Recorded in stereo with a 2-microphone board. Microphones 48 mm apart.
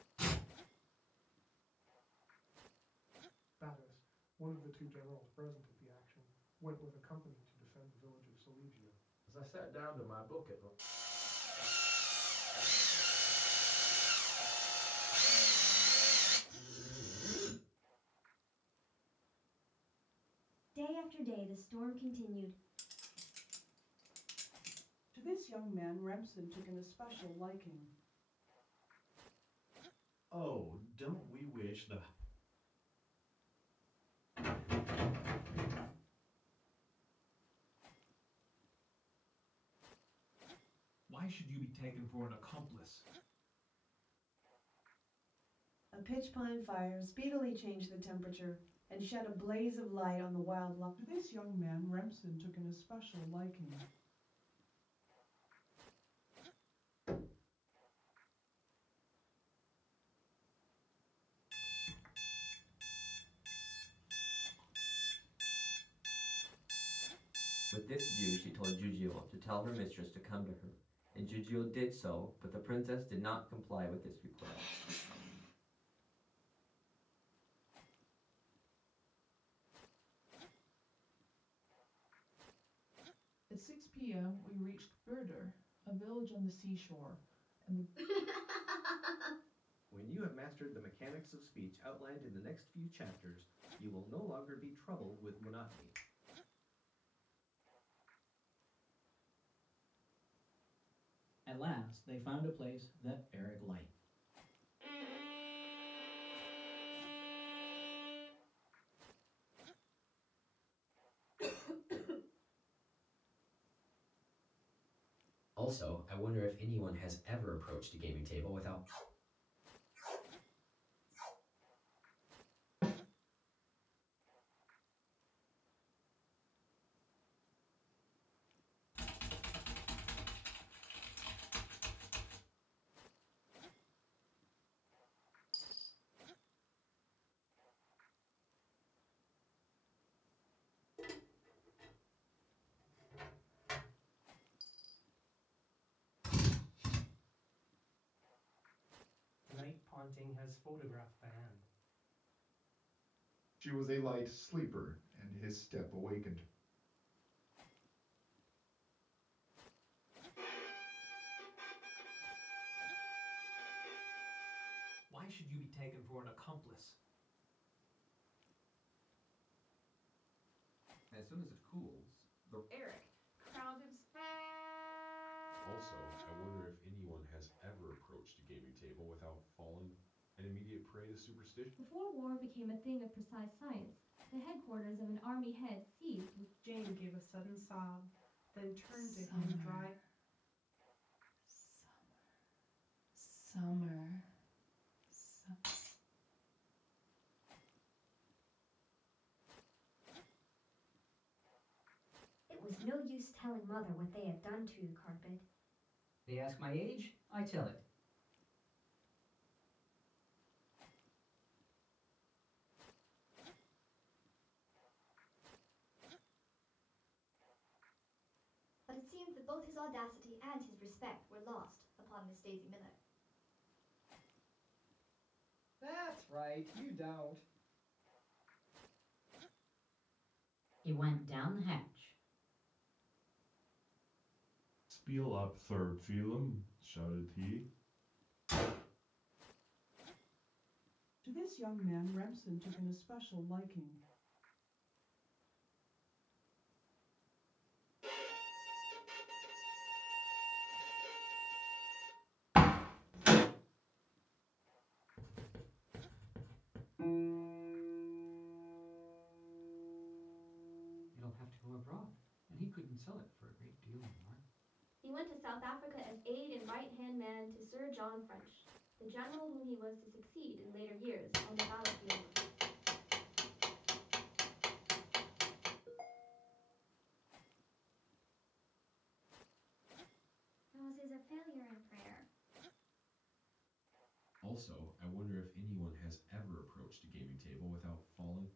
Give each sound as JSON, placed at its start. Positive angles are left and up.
{"t": 0.2, "sound": "tearing paper", "side_deg": 15, "distance_m": 1.8}
{"t": 3.6, "sound": "a man speaking", "side_deg": 20, "distance_m": 1.0}
{"t": 9.3, "sound": "a man speaking", "side_deg": 0, "distance_m": 1.6}
{"t": 10.8, "sound": "a drill", "side_deg": -45, "distance_m": 1.0}
{"t": 16.5, "sound": "a zipper", "side_deg": 5, "distance_m": 1.8}
{"t": 20.8, "sound": "a woman speaking", "side_deg": -15, "distance_m": 1.3}
{"t": 22.8, "sound": "a clink", "side_deg": 5, "distance_m": 0.8}
{"t": 25.1, "sound": "a woman speaking", "side_deg": 35, "distance_m": 1.5}
{"t": 30.3, "sound": "a man speaking", "side_deg": -20, "distance_m": 1.3}
{"t": 32.2, "sound": "a whoosh", "side_deg": 20, "distance_m": 1.6}
{"t": 34.4, "sound": "a rattle", "side_deg": 35, "distance_m": 1.3}
{"t": 41.1, "sound": "a man speaking", "side_deg": -5, "distance_m": 1.6}
{"t": 45.9, "sound": "a woman speaking", "side_deg": 35, "distance_m": 1.2}
{"t": 51.0, "sound": "a woman speaking", "side_deg": 25, "distance_m": 1.0}
{"t": 57.1, "sound": "knocking", "side_deg": 20, "distance_m": 0.8}
{"t": 61.5, "sound": "an alarm clock", "side_deg": 5, "distance_m": 0.7}
{"t": 67.7, "sound": "a man speaking", "side_deg": 10, "distance_m": 1.8}
{"t": 74.4, "sound": "a sneeze", "side_deg": -20, "distance_m": 1.0}
{"t": 83.5, "sound": "a woman speaking", "side_deg": 0, "distance_m": 1.1}
{"t": 88.0, "sound": "laughter", "side_deg": 10, "distance_m": 1.1}
{"t": 89.9, "sound": "a man speaking", "side_deg": 15, "distance_m": 1.0}
{"t": 96.0, "sound": "a finger snap", "side_deg": 5, "distance_m": 1.1}
{"t": 101.5, "sound": "a man speaking", "side_deg": 15, "distance_m": 0.9}
{"t": 104.8, "sound": "a violin", "side_deg": -35, "distance_m": 0.6}
{"t": 111.4, "sound": "a cough", "side_deg": 45, "distance_m": 1.2}
{"t": 115.6, "sound": "a man speaking", "side_deg": 10, "distance_m": 1.5}
{"t": 118.9, "sound": "tape being pulled", "side_deg": 15, "distance_m": 1.1}
{"t": 122.8, "sound": "a snare drum", "side_deg": -15, "distance_m": 0.5}
{"t": 128.9, "sound": "typing on a keyboard", "side_deg": 50, "distance_m": 0.6}
{"t": 135.5, "sound": "a dropped coin", "side_deg": 45, "distance_m": 0.6}
{"t": 141.0, "sound": "dishes clattering", "side_deg": 0, "distance_m": 0.8}
{"t": 144.6, "sound": "a dropped coin", "side_deg": -25, "distance_m": 0.5}
{"t": 146.2, "sound": "a drill", "side_deg": 0, "distance_m": 1.8}
{"t": 149.5, "sound": "a man speaking", "side_deg": 35, "distance_m": 1.7}
{"t": 153.6, "sound": "a man speaking", "side_deg": -15, "distance_m": 1.2}
{"t": 160.4, "sound": "a violin", "side_deg": 60, "distance_m": 0.8}
{"t": 165.1, "sound": "a man speaking", "side_deg": 15, "distance_m": 1.5}
{"t": 171.1, "sound": "a man speaking", "side_deg": 40, "distance_m": 1.8}
{"t": 172.7, "sound": "a woman speaking", "side_deg": 0, "distance_m": 1.2}
{"t": 174.1, "sound": "a trumpet", "side_deg": 5, "distance_m": 0.8}
{"t": 175.6, "sound": "a man speaking", "side_deg": -5, "distance_m": 1.5}
{"t": 181.8, "sound": "a woman speaking", "side_deg": 5, "distance_m": 1.9}
{"t": 186.6, "sound": "a woman speaking", "side_deg": 30, "distance_m": 1.0}
{"t": 188.9, "sound": "whispering", "side_deg": 10, "distance_m": 1.7}
{"t": 195.6, "sound": "keys jangling", "side_deg": -50, "distance_m": 1.4}
{"t": 202.5, "sound": "a woman speaking", "side_deg": 40, "distance_m": 1.3}
{"t": 206.3, "sound": "a man speaking", "side_deg": 5, "distance_m": 1.9}
{"t": 218.9, "sound": "a woman speaking", "side_deg": 25, "distance_m": 1.5}
{"t": 225.8, "sound": "a woman speaking", "side_deg": -20, "distance_m": 1.0}
{"t": 230.8, "sound": "a man speaking", "side_deg": -20, "distance_m": 1.1}
{"t": 234.9, "sound": "a man speaking", "side_deg": -5, "distance_m": 1.3}
{"t": 238.5, "sound": "a gunshot", "side_deg": 20, "distance_m": 1.2}
{"t": 241.2, "sound": "a woman speaking", "side_deg": 15, "distance_m": 1.0}
{"t": 248.0, "sound": "a violin", "side_deg": -15, "distance_m": 0.7}
{"t": 252.6, "sound": "a door slam", "side_deg": -25, "distance_m": 0.7}
{"t": 255.2, "sound": "writing", "side_deg": -70, "distance_m": 0.6}
{"t": 257.0, "sound": "a piano", "side_deg": 25, "distance_m": 1.6}
{"t": 261.1, "sound": "a man speaking", "side_deg": 15, "distance_m": 1.8}
{"t": 265.0, "sound": "a woman speaking", "side_deg": -35, "distance_m": 1.1}
{"t": 271.3, "sound": "ticking", "side_deg": -10, "distance_m": 0.9}
{"t": 275.9, "sound": "a ringtone", "side_deg": -30, "distance_m": 1.0}
{"t": 280.7, "sound": "a woman speaking", "side_deg": -5, "distance_m": 1.7}
{"t": 284.4, "sound": "a man speaking", "side_deg": 5, "distance_m": 1.9}